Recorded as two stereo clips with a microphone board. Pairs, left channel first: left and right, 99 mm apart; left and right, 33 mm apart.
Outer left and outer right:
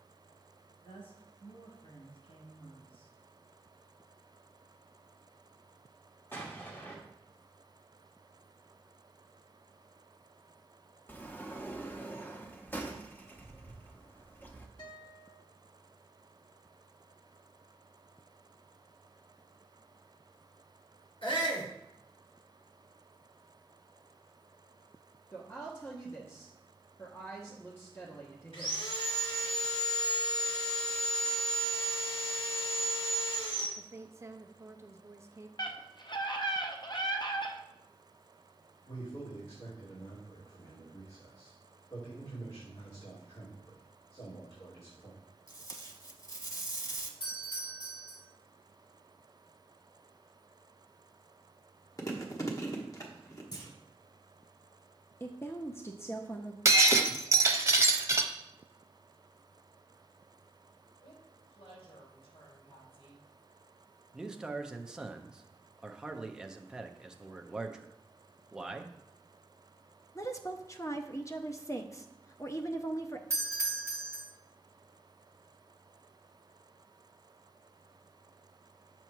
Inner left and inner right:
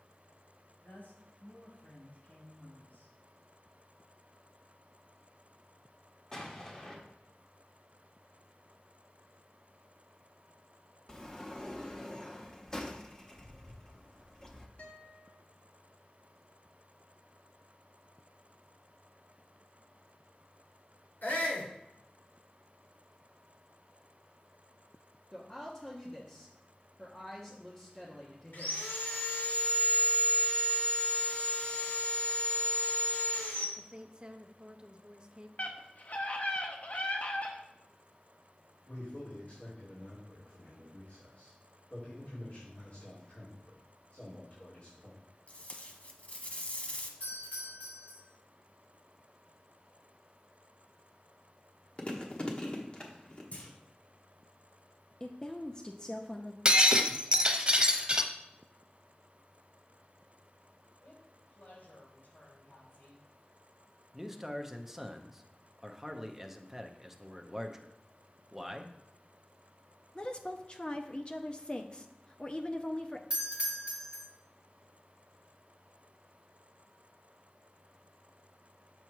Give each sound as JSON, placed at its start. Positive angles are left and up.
{"t": 0.8, "sound": "a woman speaking", "side_deg": 75, "distance_m": 4.0}
{"t": 6.3, "sound": "an explosion", "side_deg": 25, "distance_m": 1.3}
{"t": 11.1, "sound": "a sliding door", "side_deg": 20, "distance_m": 0.7}
{"t": 14.8, "sound": "a guitar", "side_deg": 50, "distance_m": 1.3}
{"t": 21.2, "sound": "a shout", "side_deg": 70, "distance_m": 3.0}
{"t": 25.3, "sound": "a woman speaking", "side_deg": 20, "distance_m": 1.0}
{"t": 28.5, "sound": "sawing", "side_deg": 70, "distance_m": 2.5}
{"t": 33.8, "sound": "a woman speaking", "side_deg": -30, "distance_m": 0.6}
{"t": 35.6, "sound": "a scream", "side_deg": 50, "distance_m": 0.6}
{"t": 38.9, "sound": "a man speaking", "side_deg": 60, "distance_m": 2.5}
{"t": 45.5, "sound": "tape being pulled", "side_deg": 40, "distance_m": 0.9}
{"t": 47.2, "sound": "a doorbell", "side_deg": 60, "distance_m": 3.5}
{"t": 52.0, "sound": "chewing", "side_deg": 35, "distance_m": 1.1}
{"t": 53.5, "sound": "a clunk", "side_deg": 45, "distance_m": 2.5}
{"t": 55.2, "sound": "a woman speaking", "side_deg": 25, "distance_m": 0.6}
{"t": 56.6, "sound": "breaking glass", "side_deg": -30, "distance_m": 0.7}
{"t": 61.0, "sound": "a woman speaking", "side_deg": 80, "distance_m": 3.5}
{"t": 64.1, "sound": "a man speaking", "side_deg": -10, "distance_m": 0.6}
{"t": 70.2, "sound": "a woman speaking", "side_deg": 30, "distance_m": 0.6}
{"t": 73.3, "sound": "a doorbell", "side_deg": -30, "distance_m": 1.6}